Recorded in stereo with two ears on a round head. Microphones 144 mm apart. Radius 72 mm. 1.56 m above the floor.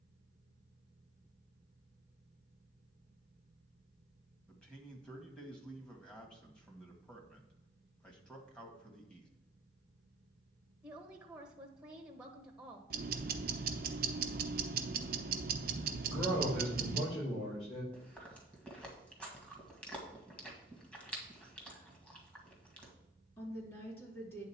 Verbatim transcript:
Obtaining thirty days leave of absence from the department, I struck out for the east. The only course was plain and welcome to all. Grow has been punching Laura's head. On the night of the day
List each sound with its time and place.
4.5 s a man speaking: 5° left (ahead or behind), 1.7 m
10.8 s a woman speaking: 5° right (ahead or behind), 1.2 m
12.9 s ticking: 60° right (ahead or behind), 0.8 m
16.1 s a man speaking: 45° left (ahead or behind), 4.5 m
17.9 s chewing: 5° left (ahead or behind), 1.8 m
23.4 s a woman speaking: 15° left (ahead or behind), 3 m